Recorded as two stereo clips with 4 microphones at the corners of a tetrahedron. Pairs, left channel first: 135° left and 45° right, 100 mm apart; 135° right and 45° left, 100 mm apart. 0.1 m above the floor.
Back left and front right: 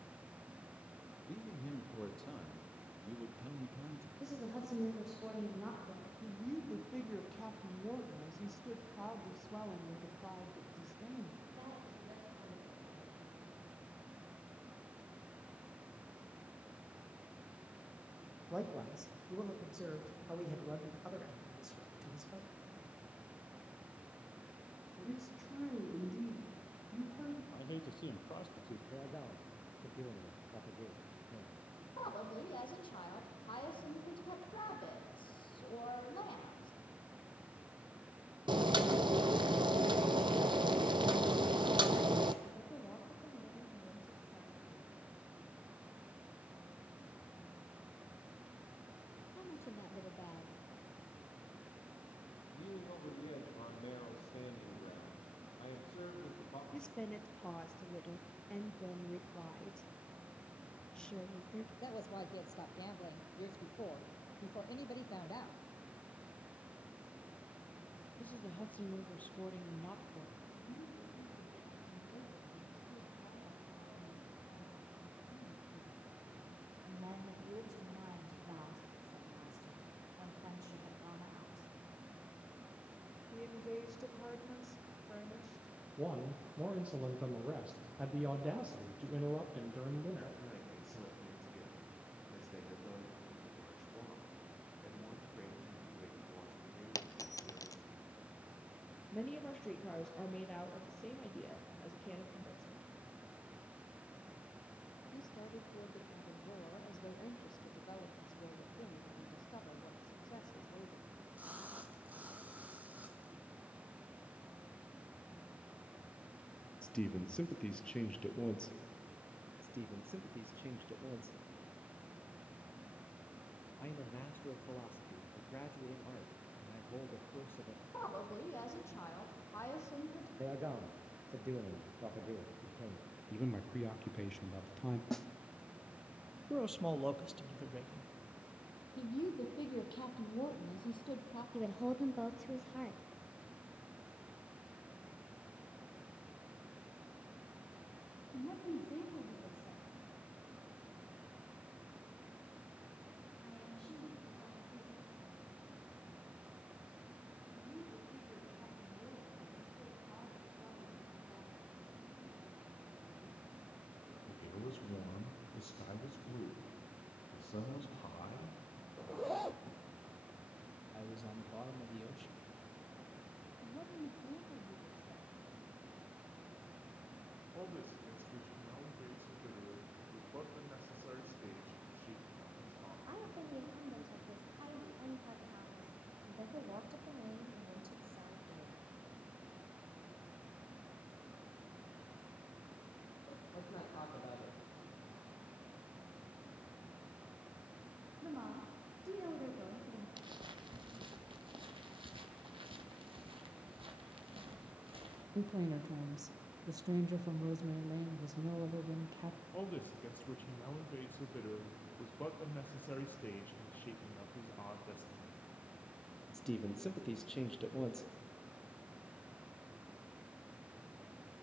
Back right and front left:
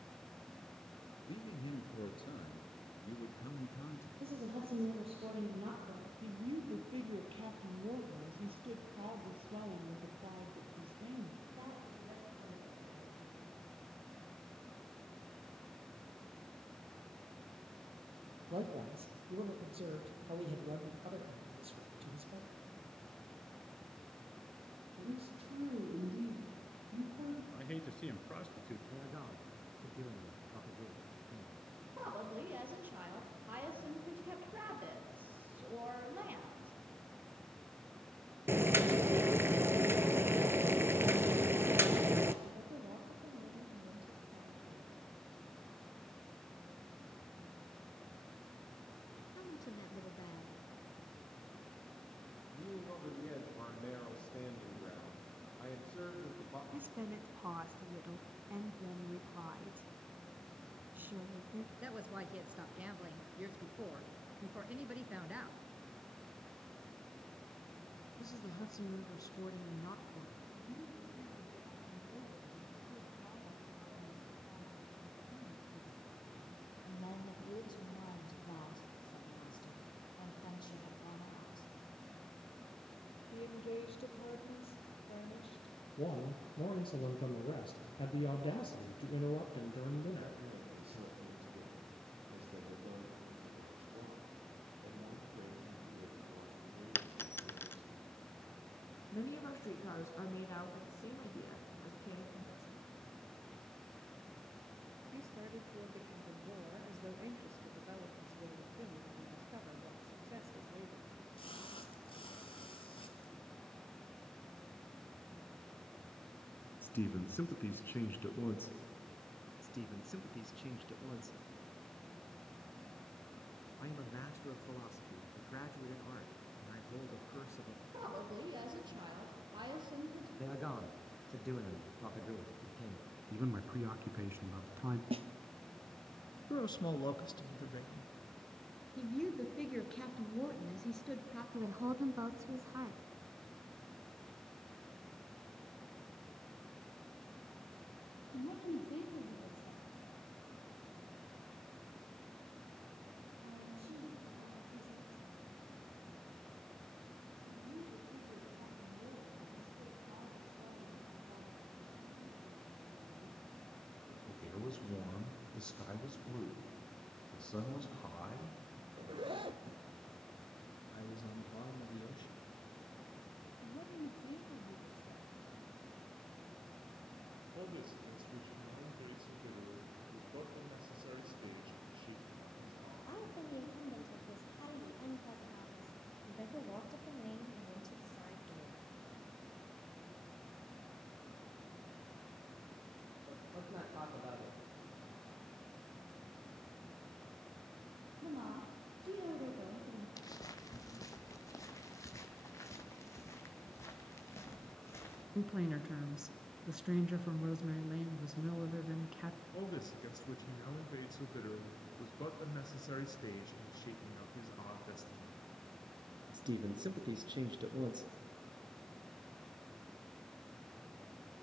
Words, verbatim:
Leaving him for a time, you would come in contact. This is a Hudson River sporting yacht club. He viewed the figure of Captain Wharton as he stood proudly swelling with the pride that sustained him. Likewise, you will have observed how he had run the other end of this rope to his boat. It's true, indeed. You heard. I hate to see him prostitute for a dollar, securing the propagation. Probably, as a child, Hyacinth kept rabbits or lambs. In that little bag. Leaning over the edge of our narrow standing ground, I observed as the butler... Miss Bennet paused a little and then replied, "Surely that was why he had stopped gambling years before, before anybody found out." This is the Hudson River sporting yacht club. A man that lives mind that. When Quencher had gone out. The engaged apartments furnished. One, more insolent than the rest, had the audacity to interrupt him during dinner. That night they slept near together, as they had done on the large block, and one craning his way to watch the neighbors with Thursday. Many of our streetcars are made out with the same idea as a can of condensed milk. He started toward the cabin door as though anxious to develop his role of villain and discover what success was waiting. Stephen's sympathies changed at once. Stephen's sympathies changed at once. I am a master of philosophy, a graduate in art, and I hold the purse of a... Probably, as a child, Hyacinth... They are gone. Said Duanan, Propagule, the king. Even my preoccupation about the time. Throw a small locust into the rigging. He viewed the figure of Captain Wharton as he stood propped. He would hold them both to his heart. And what an example he would set. I am choosing that present. He viewed the figure of Captain Wharton as he stood proudly swelling with the pride that sustained him. The air was warm, the sky was blue, the sun was high. I was on the bottom of the ocean. What an example you would set. All this against which we now embrace a figure was but the necessary stage to shape Captain Tom. I have been the incumbent of this highly unpleasant office. Rebecca walked up the lane and went to the side door. Let's not talk about it. Mama, do you know where they're going for the... In plainer terms, the stranger from Rosemary Lane was no other than Cap... All this against which he now invades so bitterly was but a necessary stage in the shaping of his odd destiny. Stephen's sympathies changed at once.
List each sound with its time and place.
1.3 s a man speaking: 150° right, 3.5 m; by 4.1 s 85° right, 2 m
4.2 s a woman speaking: 40° left, 4 m
6.2 s a woman speaking: 50° left, 3 m
11.6 s a woman speaking: straight ahead, 10 m
18.5 s a man speaking: 40° left, 3.5 m
25.0 s a woman speaking: 45° left, 5 m
27.5 s a man speaking: 145° left, 1.8 m
28.9 s a man speaking: 100° left, 1.2 m
32.0 s a woman speaking: 115° left, 4 m
38.5 s boiling: 20° right, 1.3 m
42.4 s a woman speaking: 65° left, 4 m
49.4 s a woman speaking: 170° right, 1.9 m
52.5 s a man speaking: 145° left, 6 m
56.7 s a woman speaking: 75° left, 1.1 m
61.8 s a woman speaking: 115° left, 1.5 m
68.2 s a woman speaking: 160° right, 1.5 m
70.5 s a woman speaking: 150° left, 9 m
76.8 s a woman speaking: 95° right, 4.5 m
83.3 s a woman speaking: 135° right, 3.5 m
86.0 s a man speaking: 120° right, 2.5 m
90.2 s a man speaking: 45° left, 5 m
97.0 s a dropped coin: 165° left, 0.6 m
99.1 s a woman speaking: 150° right, 1.6 m
105.1 s a woman speaking: 100° left, 2.5 m
111.1 s a splash: 115° right, 2 m
116.8 s a man speaking: 165° right, 1.8 m
119.6 s a man speaking: 50° right, 1.2 m
123.8 s a man speaking: 170° right, 1.4 m
127.9 s a woman speaking: 75° left, 3 m
130.4 s a man speaking: 50° right, 1.7 m
133.3 s a man speaking: 55° left, 1.4 m
135.1 s a snare drum: 50° left, 1.0 m
136.5 s a man speaking: 125° right, 1.5 m
139.0 s a woman speaking: 140° left, 2.5 m
141.5 s a woman speaking: 45° left, 1.3 m
148.3 s a woman speaking: 160° right, 4 m
153.4 s a woman speaking: 55° left, 6 m
157.4 s a woman speaking: 40° left, 6 m
164.3 s a man speaking: 145° left, 5 m
169.0 s a zipper: 45° left, 0.8 m
170.9 s a man speaking: 140° right, 2.5 m
173.6 s a woman speaking: 155° right, 2.5 m
177.5 s a man speaking: 25° left, 3.5 m
183.1 s a woman speaking: 85° right, 4 m
186.3 s a woman speaking: 50° right, 3 m
193.3 s a man speaking: 105° left, 5 m
198.2 s a woman speaking: 15° left, 3.5 m
200.2 s footsteps: 85° right, 1.7 m; by 205.2 s 70° right, 4 m
205.3 s a woman speaking: 35° right, 1.5 m
209.5 s a man speaking: 160° right, 2 m
216.3 s a man speaking: 55° left, 2 m